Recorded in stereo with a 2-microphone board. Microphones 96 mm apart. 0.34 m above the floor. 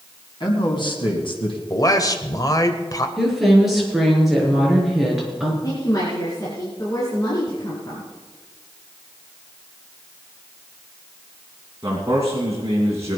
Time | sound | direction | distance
0.4 | a man speaking | 50° left (ahead or behind) | 3 m
1.7 | a man speaking | 35° left (ahead or behind) | 1.5 m
3.2 | a woman speaking | 5° right (ahead or behind) | 6 m
5.6 | a woman speaking | 35° left (ahead or behind) | 4 m
11.8 | a man speaking | 35° right (ahead or behind) | 3 m